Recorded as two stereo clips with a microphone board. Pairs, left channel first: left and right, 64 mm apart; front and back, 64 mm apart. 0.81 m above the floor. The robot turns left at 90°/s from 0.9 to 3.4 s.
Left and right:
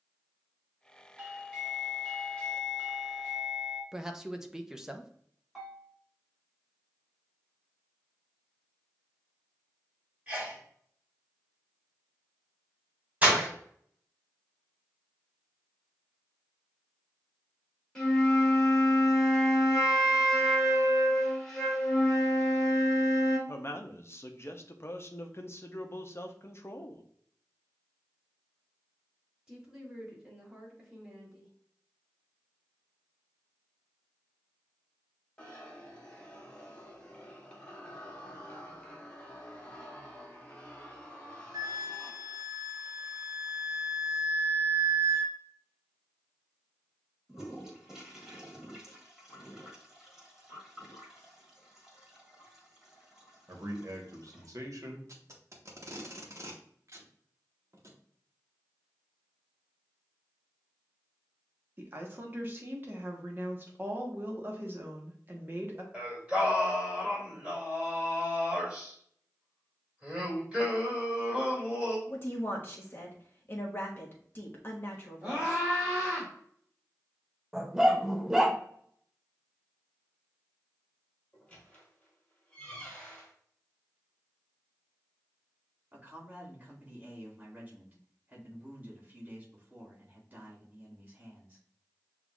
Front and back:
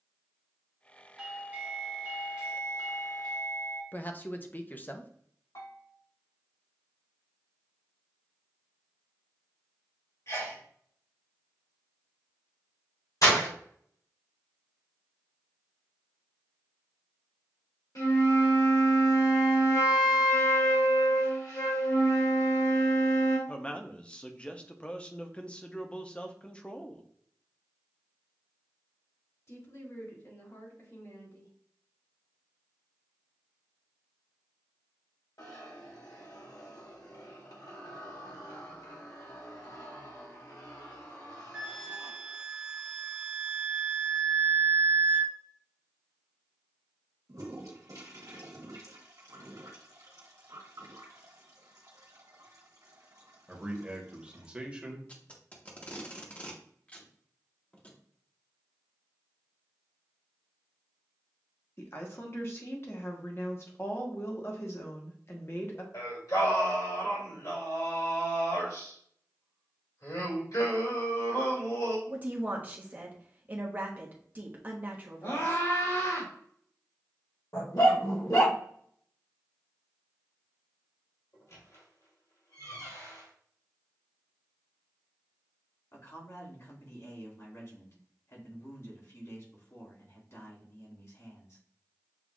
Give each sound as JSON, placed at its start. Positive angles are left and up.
{"t": 1.2, "sound": "a doorbell", "azimuth_deg": -130, "distance_m": 1.2}
{"t": 3.9, "sound": "a man speaking", "azimuth_deg": -20, "distance_m": 0.5}
{"t": 5.5, "sound": "a bell", "azimuth_deg": 0, "distance_m": 2.0}
{"t": 10.3, "sound": "a sneeze", "azimuth_deg": -20, "distance_m": 2.0}
{"t": 13.2, "sound": "breaking glass", "azimuth_deg": -20, "distance_m": 1.8}
{"t": 17.9, "sound": "a flute", "azimuth_deg": 10, "distance_m": 2.0}
{"t": 23.5, "sound": "a man speaking", "azimuth_deg": 65, "distance_m": 0.6}
{"t": 29.5, "sound": "a woman speaking", "azimuth_deg": -15, "distance_m": 1.8}
{"t": 35.4, "sound": "a zipper", "azimuth_deg": 20, "distance_m": 1.0}
{"t": 41.5, "sound": "a flute", "azimuth_deg": -110, "distance_m": 0.7}
{"t": 47.3, "sound": "a toilet flushing", "azimuth_deg": -170, "distance_m": 1.4}
{"t": 53.5, "sound": "a man speaking", "azimuth_deg": -110, "distance_m": 1.1}
{"t": 55.1, "sound": "tape being pulled", "azimuth_deg": -60, "distance_m": 0.9}
{"t": 61.8, "sound": "a woman speaking", "azimuth_deg": -40, "distance_m": 1.1}
{"t": 65.9, "sound": "singing", "azimuth_deg": -15, "distance_m": 2.5}
{"t": 72.1, "sound": "a woman speaking", "azimuth_deg": 130, "distance_m": 1.1}
{"t": 75.2, "sound": "a scream", "azimuth_deg": -10, "distance_m": 2.5}
{"t": 77.5, "sound": "a dog barking", "azimuth_deg": -10, "distance_m": 1.1}
{"t": 81.3, "sound": "a squeak", "azimuth_deg": 20, "distance_m": 1.7}
{"t": 85.9, "sound": "a man speaking", "azimuth_deg": -30, "distance_m": 2.0}